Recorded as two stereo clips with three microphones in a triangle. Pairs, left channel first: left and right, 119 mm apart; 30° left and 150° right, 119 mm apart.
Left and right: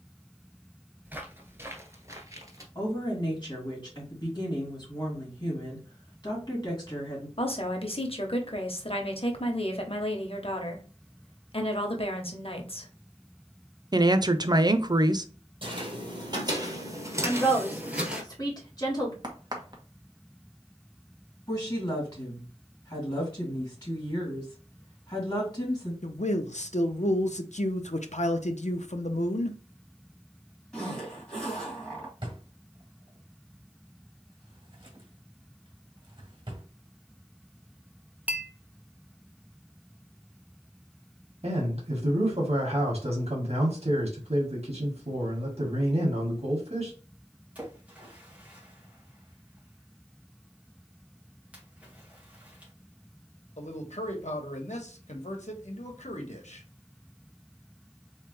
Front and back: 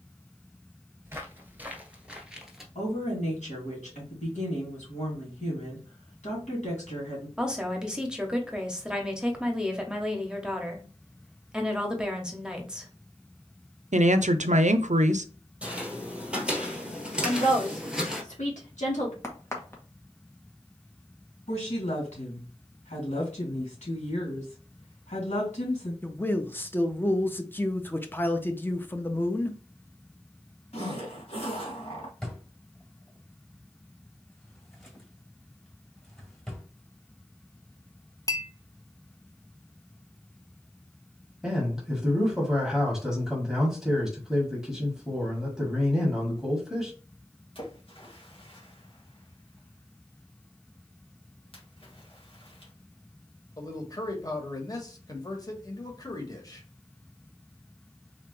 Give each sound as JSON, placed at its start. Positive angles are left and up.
{"t": 1.1, "sound": "footsteps", "azimuth_deg": -135, "distance_m": 1.4}
{"t": 2.8, "sound": "a woman speaking", "azimuth_deg": 35, "distance_m": 2.5}
{"t": 7.4, "sound": "a woman speaking", "azimuth_deg": 125, "distance_m": 1.0}
{"t": 13.9, "sound": "a woman speaking", "azimuth_deg": -145, "distance_m": 0.5}
{"t": 15.6, "sound": "footsteps", "azimuth_deg": -70, "distance_m": 2.0}
{"t": 17.2, "sound": "a woman speaking", "azimuth_deg": 35, "distance_m": 1.8}
{"t": 19.2, "sound": "a crack", "azimuth_deg": -40, "distance_m": 1.1}
{"t": 21.5, "sound": "a woman speaking", "azimuth_deg": 35, "distance_m": 3.0}
{"t": 26.0, "sound": "a man speaking", "azimuth_deg": 100, "distance_m": 0.7}
{"t": 30.7, "sound": "a zipper", "azimuth_deg": 5, "distance_m": 2.5}
{"t": 32.2, "sound": "a drawer", "azimuth_deg": -55, "distance_m": 1.9}
{"t": 38.3, "sound": "a clink", "azimuth_deg": -20, "distance_m": 0.5}
{"t": 41.4, "sound": "a man speaking", "azimuth_deg": -60, "distance_m": 1.6}
{"t": 47.5, "sound": "a splash", "azimuth_deg": -10, "distance_m": 1.7}
{"t": 53.6, "sound": "a man speaking", "azimuth_deg": 85, "distance_m": 1.2}